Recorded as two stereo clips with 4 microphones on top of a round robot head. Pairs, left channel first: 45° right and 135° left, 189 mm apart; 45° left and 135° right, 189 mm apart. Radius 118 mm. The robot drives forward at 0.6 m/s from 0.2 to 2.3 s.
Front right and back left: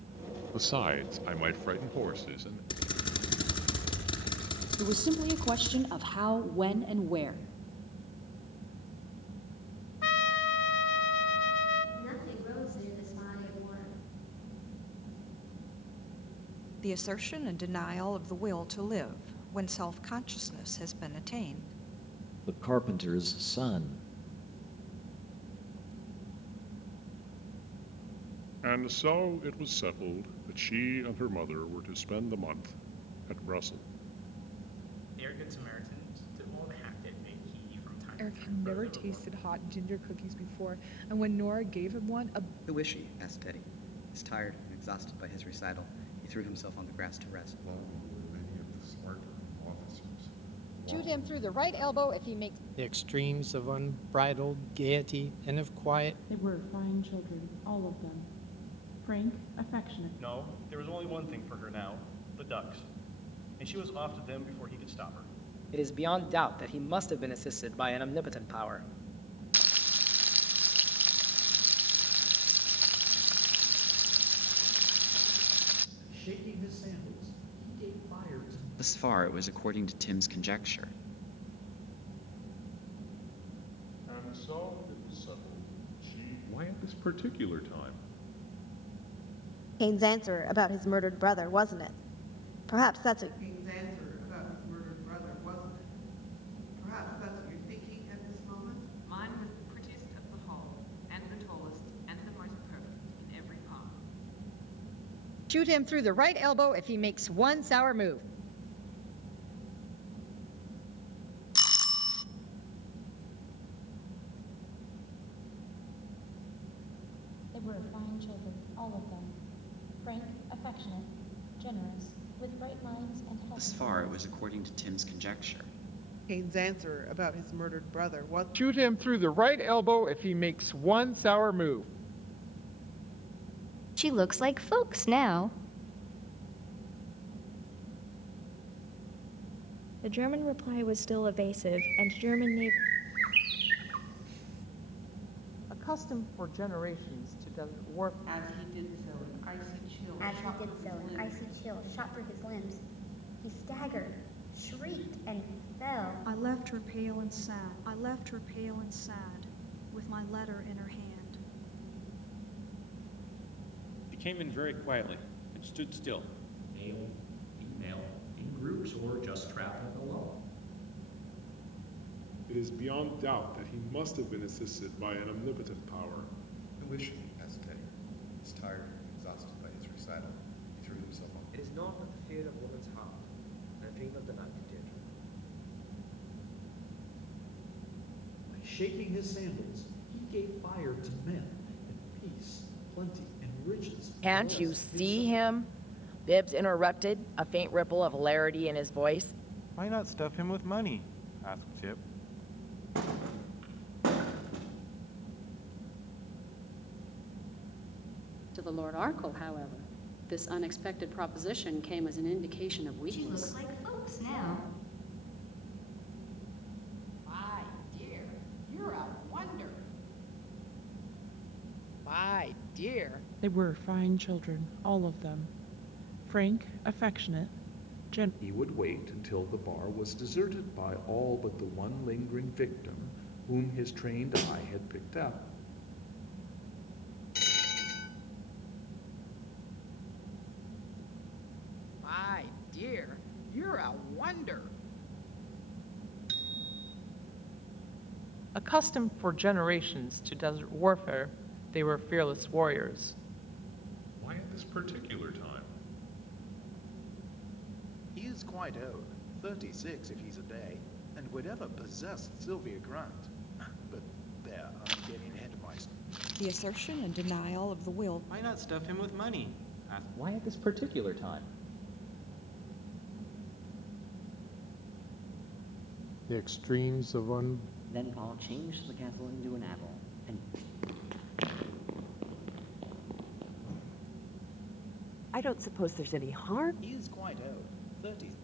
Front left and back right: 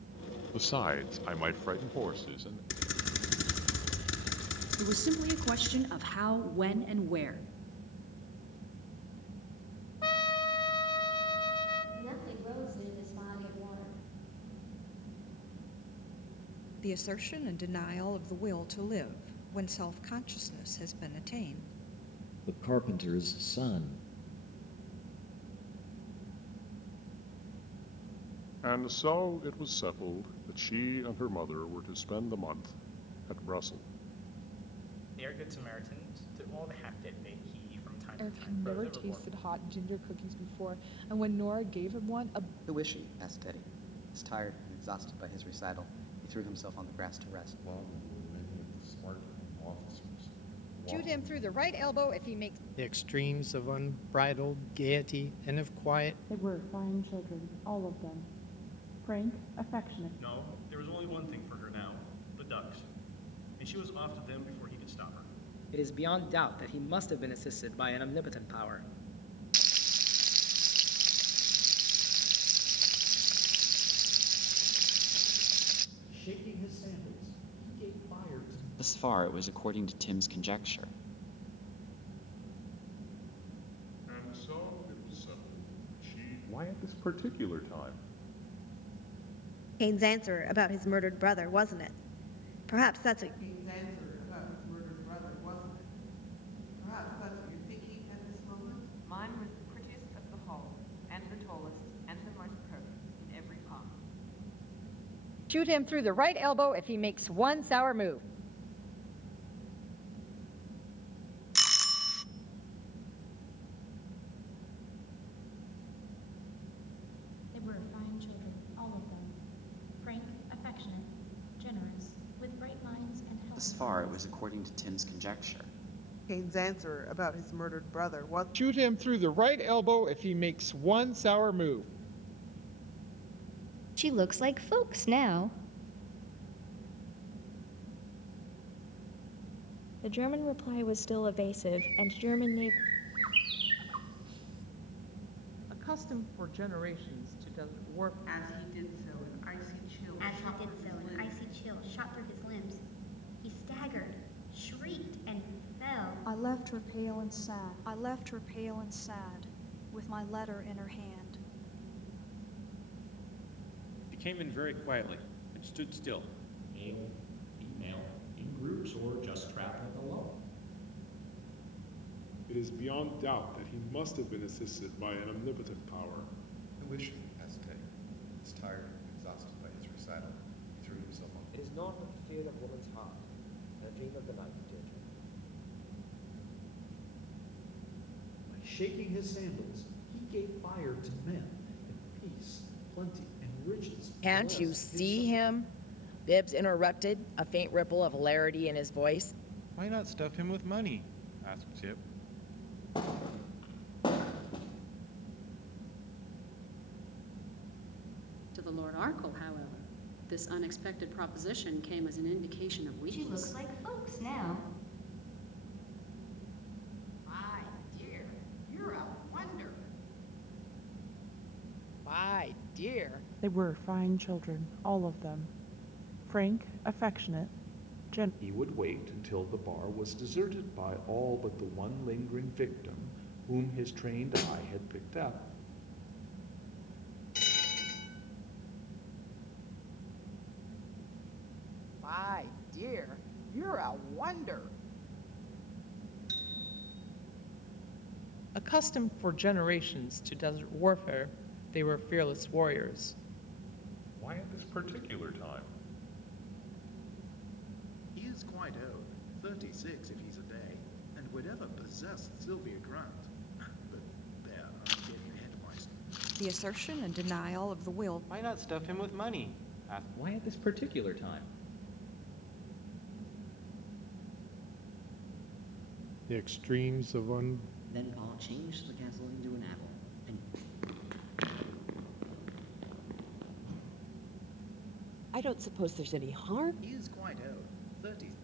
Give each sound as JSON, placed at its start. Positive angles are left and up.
{"t": 0.5, "sound": "a man speaking", "azimuth_deg": 70, "distance_m": 0.5}
{"t": 2.7, "sound": "typing on a keyboard", "azimuth_deg": 20, "distance_m": 6.0}
{"t": 4.8, "sound": "a woman speaking", "azimuth_deg": -160, "distance_m": 1.7}
{"t": 10.0, "sound": "a trumpet", "azimuth_deg": -25, "distance_m": 2.0}
{"t": 11.9, "sound": "a woman speaking", "azimuth_deg": -70, "distance_m": 8.0}
{"t": 16.8, "sound": "a woman speaking", "azimuth_deg": 40, "distance_m": 1.3}
{"t": 22.5, "sound": "a man speaking", "azimuth_deg": 45, "distance_m": 1.2}
{"t": 28.6, "sound": "a man speaking", "azimuth_deg": 110, "distance_m": 0.8}
{"t": 35.2, "sound": "a man speaking", "azimuth_deg": 135, "distance_m": 5.0}
{"t": 38.2, "sound": "a woman speaking", "azimuth_deg": 165, "distance_m": 0.8}
{"t": 42.7, "sound": "a man speaking", "azimuth_deg": -70, "distance_m": 1.7}
{"t": 47.6, "sound": "a man speaking", "azimuth_deg": 105, "distance_m": 5.0}
{"t": 50.9, "sound": "a woman speaking", "azimuth_deg": 15, "distance_m": 0.8}
{"t": 52.8, "sound": "a man speaking", "azimuth_deg": 85, "distance_m": 0.6}
{"t": 56.3, "sound": "a woman speaking", "azimuth_deg": -35, "distance_m": 1.5}
{"t": 60.2, "sound": "a man speaking", "azimuth_deg": 50, "distance_m": 4.0}
{"t": 65.7, "sound": "a man speaking", "azimuth_deg": 50, "distance_m": 1.5}
{"t": 69.5, "sound": "frying", "azimuth_deg": -145, "distance_m": 0.8}
{"t": 76.0, "sound": "a man speaking", "azimuth_deg": 95, "distance_m": 4.5}
{"t": 78.8, "sound": "a man speaking", "azimuth_deg": -15, "distance_m": 1.0}
{"t": 84.1, "sound": "a man speaking", "azimuth_deg": 25, "distance_m": 5.5}
{"t": 86.5, "sound": "a man speaking", "azimuth_deg": -30, "distance_m": 1.5}
{"t": 89.8, "sound": "a woman speaking", "azimuth_deg": 20, "distance_m": 0.9}
{"t": 93.4, "sound": "a woman speaking", "azimuth_deg": 105, "distance_m": 6.5}
{"t": 99.1, "sound": "a woman speaking", "azimuth_deg": -35, "distance_m": 7.5}
{"t": 105.5, "sound": "a woman speaking", "azimuth_deg": 145, "distance_m": 0.7}
{"t": 111.5, "sound": "a doorbell", "azimuth_deg": -45, "distance_m": 0.7}
{"t": 117.5, "sound": "a woman speaking", "azimuth_deg": 25, "distance_m": 5.5}
{"t": 123.6, "sound": "a man speaking", "azimuth_deg": 150, "distance_m": 2.5}
{"t": 126.3, "sound": "a woman speaking", "azimuth_deg": 115, "distance_m": 1.1}
{"t": 128.6, "sound": "a woman speaking", "azimuth_deg": -150, "distance_m": 0.6}
{"t": 134.0, "sound": "a woman speaking", "azimuth_deg": -140, "distance_m": 1.0}
{"t": 140.0, "sound": "a woman speaking", "azimuth_deg": 95, "distance_m": 0.9}
{"t": 141.8, "sound": "a bird", "azimuth_deg": 160, "distance_m": 1.3}
{"t": 145.7, "sound": "a woman speaking", "azimuth_deg": -115, "distance_m": 1.2}
{"t": 148.3, "sound": "a woman speaking", "azimuth_deg": 70, "distance_m": 6.5}
{"t": 150.2, "sound": "a woman speaking", "azimuth_deg": 30, "distance_m": 5.5}
{"t": 156.2, "sound": "a woman speaking", "azimuth_deg": 115, "distance_m": 2.0}
{"t": 157.8, "sound": "a woman speaking", "azimuth_deg": 135, "distance_m": 1.7}
{"t": 164.1, "sound": "a man speaking", "azimuth_deg": 0, "distance_m": 2.5}
{"t": 166.7, "sound": "a man speaking", "azimuth_deg": 165, "distance_m": 8.0}
{"t": 172.5, "sound": "a man speaking", "azimuth_deg": 90, "distance_m": 3.0}
{"t": 176.8, "sound": "a man speaking", "azimuth_deg": -90, "distance_m": 5.5}
{"t": 181.5, "sound": "a man speaking", "azimuth_deg": 105, "distance_m": 4.5}
{"t": 188.5, "sound": "a man speaking", "azimuth_deg": -5, "distance_m": 3.5}
{"t": 194.2, "sound": "a woman speaking", "azimuth_deg": 55, "distance_m": 0.6}
{"t": 199.8, "sound": "a man speaking", "azimuth_deg": -120, "distance_m": 1.2}
{"t": 202.9, "sound": "a thud", "azimuth_deg": 110, "distance_m": 6.0}
{"t": 208.6, "sound": "a woman speaking", "azimuth_deg": -140, "distance_m": 2.5}
{"t": 213.1, "sound": "a woman speaking", "azimuth_deg": -40, "distance_m": 9.5}
{"t": 217.3, "sound": "a woman speaking", "azimuth_deg": 75, "distance_m": 6.5}
{"t": 222.1, "sound": "a woman speaking", "azimuth_deg": 0, "distance_m": 0.7}
{"t": 223.4, "sound": "a woman speaking", "azimuth_deg": 150, "distance_m": 0.6}
{"t": 228.4, "sound": "a man speaking", "azimuth_deg": -85, "distance_m": 2.5}
{"t": 234.3, "sound": "a snare drum", "azimuth_deg": 85, "distance_m": 2.5}
{"t": 237.3, "sound": "a bell", "azimuth_deg": -5, "distance_m": 2.5}
{"t": 242.0, "sound": "a woman speaking", "azimuth_deg": -60, "distance_m": 1.4}
{"t": 246.3, "sound": "a bicycle bell", "azimuth_deg": 150, "distance_m": 4.0}
{"t": 248.6, "sound": "a woman speaking", "azimuth_deg": 55, "distance_m": 1.1}
{"t": 254.2, "sound": "a man speaking", "azimuth_deg": 125, "distance_m": 4.5}
{"t": 258.2, "sound": "a man speaking", "azimuth_deg": 45, "distance_m": 2.5}
{"t": 264.9, "sound": "a zipper", "azimuth_deg": 50, "distance_m": 0.7}
{"t": 266.4, "sound": "a woman speaking", "azimuth_deg": -50, "distance_m": 1.0}
{"t": 268.3, "sound": "a man speaking", "azimuth_deg": 140, "distance_m": 2.5}
{"t": 270.2, "sound": "a man speaking", "azimuth_deg": 65, "distance_m": 1.5}
{"t": 276.3, "sound": "a man speaking", "azimuth_deg": -105, "distance_m": 0.6}
{"t": 277.9, "sound": "a man speaking", "azimuth_deg": -145, "distance_m": 2.5}
{"t": 280.5, "sound": "running footsteps", "azimuth_deg": -175, "distance_m": 3.5}
{"t": 283.6, "sound": "a whoosh", "azimuth_deg": -125, "distance_m": 5.5}
{"t": 285.3, "sound": "a woman speaking", "azimuth_deg": -115, "distance_m": 0.7}
{"t": 286.8, "sound": "a man speaking", "azimuth_deg": -100, "distance_m": 3.0}